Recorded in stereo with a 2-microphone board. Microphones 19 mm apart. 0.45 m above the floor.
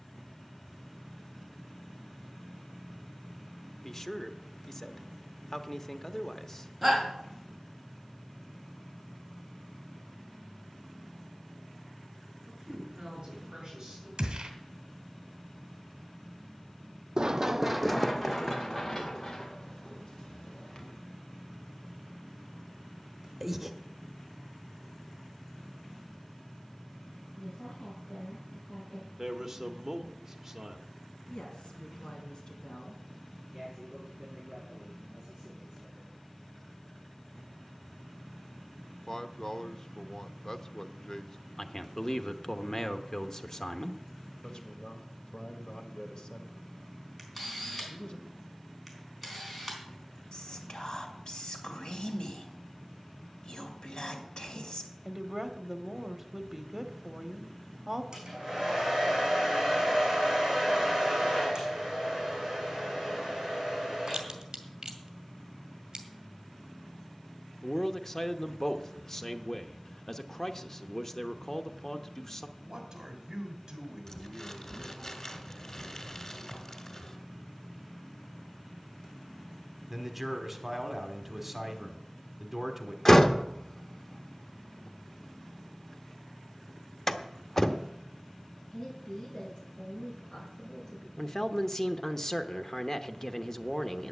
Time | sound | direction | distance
3.8 | a man speaking | 25° left (ahead or behind) | 0.8 m
6.8 | a shout | 5° right (ahead or behind) | 4.5 m
12.4 | a woman speaking | 30° right (ahead or behind) | 7 m
14.2 | a gunshot | 55° right (ahead or behind) | 2 m
17.2 | running footsteps | 45° right (ahead or behind) | 0.7 m
23.4 | breathing | 10° right (ahead or behind) | 1.0 m
27.4 | a woman speaking | 45° left (ahead or behind) | 6.5 m
29.2 | a man speaking | 20° right (ahead or behind) | 1.3 m
31.3 | a woman speaking | 55° left (ahead or behind) | 4 m
33.5 | a man speaking | 20° right (ahead or behind) | 7.5 m
39.1 | a man speaking | 35° left (ahead or behind) | 0.8 m
41.6 | a man speaking | 30° left (ahead or behind) | 0.9 m
44.4 | a man speaking | 60° left (ahead or behind) | 1.8 m
47.2 | a camera shutter | 5° left (ahead or behind) | 4 m
50.3 | whispering | 55° left (ahead or behind) | 2 m
55.0 | a woman speaking | 10° right (ahead or behind) | 1.0 m
58.1 | a hair dryer | 40° right (ahead or behind) | 6 m
64.1 | a crack | 50° right (ahead or behind) | 2.0 m
67.6 | a man speaking | 20° left (ahead or behind) | 0.8 m
72.6 | a man speaking | 35° right (ahead or behind) | 3 m
74.1 | crumpling | 35° left (ahead or behind) | 2 m
79.9 | a man speaking | 10° right (ahead or behind) | 1.4 m
83.0 | a door slam | 25° left (ahead or behind) | 0.8 m
88.7 | a woman speaking | 45° left (ahead or behind) | 7 m
91.2 | a man speaking | 25° left (ahead or behind) | 0.8 m